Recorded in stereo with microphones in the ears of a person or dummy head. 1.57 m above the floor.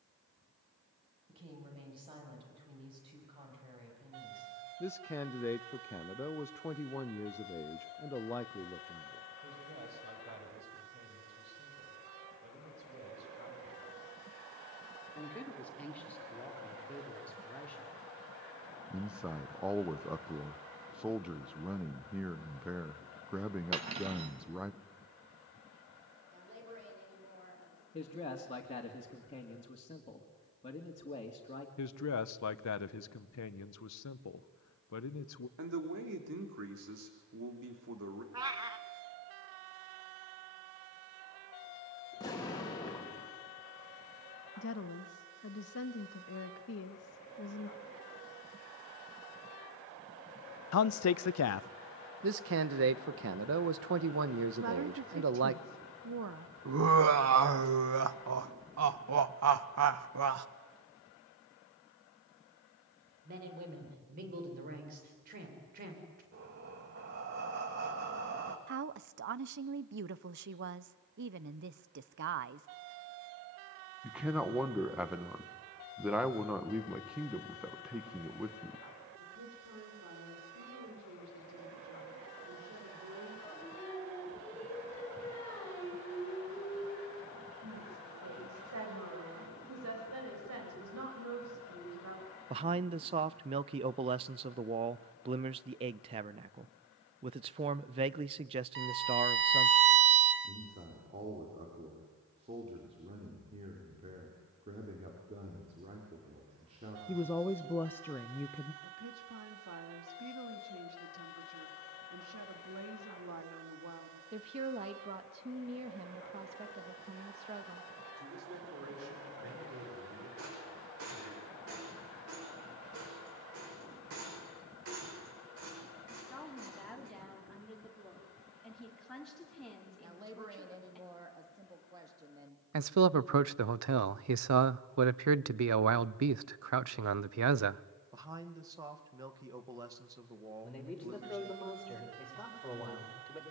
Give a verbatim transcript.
The king remained silent between these two contrary opinions. This candidate for Canada was twenty-one years of age and a likely-looking boy. His dress, like that of his companions, was simple, but in its way extravagant. Vancouver was anxious to welcome further exploration. Inside, all was uproar. Soldiers running here and there, grabbing up guns, right. His dress, like that of his companions, was simple, but in its way striking. His dress, like that of his companions, was simple, but in its way. And the way it increases will be for the. Daedalus, a descendant of Erechtheus, was an. Hans takes the calf. This candidate for Canada was twenty-one years of age and a like. War. Men and women mingled in the ranks. Tramp, tramp. How astonishingly beautiful she was, even in this disguise. You cannot wonder, Avenant, that I will not leave my kingdom without taking it with me. The huge pine fire speedily changed to temperature and shed a blaze of red Needless to say, Sagmaro, whose aesthetic sense was not noticeably developed. Behind the soft, milky opalescence of the wall glimmers the egg tabernacle, with its form vaguely suggesting the star of some. Inside, all was uproar. Soldiers running here and there, grabbing up guns, rifle bullets, and shouting. He was always blustering. You could. A pitch pine fire speedily changed the temperature and shed a blaze of light on the well. Their pure light brought too near him the prospect of a coming struggle. To this declaration, men gave obedience. Saw him bow down under the blow, and he clenched his hands in torture. Any more a simple question than. As Philip approached the hotel, he saw what appeared to be a wild beast crouching on the piazza. Behind the soft, milky opalescence of the wall. When they reached the throat of the monster, they stopped for a while to witness.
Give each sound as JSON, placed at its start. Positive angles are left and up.
{"t": 1.3, "sound": "a woman speaking", "side_deg": -25, "distance_m": 8.0}
{"t": 4.8, "sound": "a man speaking", "side_deg": 10, "distance_m": 0.5}
{"t": 9.4, "sound": "a man speaking", "side_deg": -35, "distance_m": 7.0}
{"t": 15.2, "sound": "a man speaking", "side_deg": 5, "distance_m": 4.0}
{"t": 18.9, "sound": "a man speaking", "side_deg": -5, "distance_m": 0.8}
{"t": 23.7, "sound": "cutlery clinking", "side_deg": -30, "distance_m": 2.5}
{"t": 26.3, "sound": "a woman speaking", "side_deg": -40, "distance_m": 7.0}
{"t": 27.9, "sound": "a man speaking", "side_deg": 25, "distance_m": 2.5}
{"t": 31.8, "sound": "a man speaking", "side_deg": 75, "distance_m": 1.1}
{"t": 35.6, "sound": "a man speaking", "side_deg": -65, "distance_m": 3.5}
{"t": 38.3, "sound": "a cat meowing", "side_deg": -20, "distance_m": 1.0}
{"t": 42.1, "sound": "an explosion", "side_deg": 15, "distance_m": 3.0}
{"t": 44.6, "sound": "a woman speaking", "side_deg": 65, "distance_m": 1.5}
{"t": 50.7, "sound": "a man speaking", "side_deg": 75, "distance_m": 0.5}
{"t": 52.2, "sound": "a man speaking", "side_deg": -65, "distance_m": 1.1}
{"t": 54.6, "sound": "a woman speaking", "side_deg": -75, "distance_m": 1.0}
{"t": 56.6, "sound": "laughter", "side_deg": -85, "distance_m": 1.1}
{"t": 63.2, "sound": "a man speaking", "side_deg": -45, "distance_m": 6.0}
{"t": 66.3, "sound": "breathing", "side_deg": -50, "distance_m": 2.5}
{"t": 68.7, "sound": "a woman speaking", "side_deg": -55, "distance_m": 0.8}
{"t": 74.0, "sound": "a man speaking", "side_deg": -5, "distance_m": 1.5}
{"t": 79.2, "sound": "a woman speaking", "side_deg": -70, "distance_m": 6.0}
{"t": 83.4, "sound": "singing", "side_deg": 15, "distance_m": 8.5}
{"t": 87.6, "sound": "a woman speaking", "side_deg": -80, "distance_m": 8.5}
{"t": 92.5, "sound": "a man speaking", "side_deg": -30, "distance_m": 0.6}
{"t": 98.8, "sound": "a violin", "side_deg": -55, "distance_m": 2.0}
{"t": 100.4, "sound": "a man speaking", "side_deg": -35, "distance_m": 4.0}
{"t": 107.1, "sound": "a woman speaking", "side_deg": 10, "distance_m": 0.6}
{"t": 108.8, "sound": "a woman speaking", "side_deg": -85, "distance_m": 2.5}
{"t": 114.3, "sound": "a woman speaking", "side_deg": -30, "distance_m": 1.8}
{"t": 118.2, "sound": "a man speaking", "side_deg": -75, "distance_m": 6.0}
{"t": 120.4, "sound": "a rattle", "side_deg": -65, "distance_m": 7.5}
{"t": 126.1, "sound": "a woman speaking", "side_deg": 0, "distance_m": 4.5}
{"t": 130.0, "sound": "a woman speaking", "side_deg": -20, "distance_m": 2.5}
{"t": 132.7, "sound": "a man speaking", "side_deg": -80, "distance_m": 0.6}
{"t": 138.1, "sound": "a man speaking", "side_deg": -20, "distance_m": 2.0}
{"t": 140.6, "sound": "a man speaking", "side_deg": 5, "distance_m": 6.0}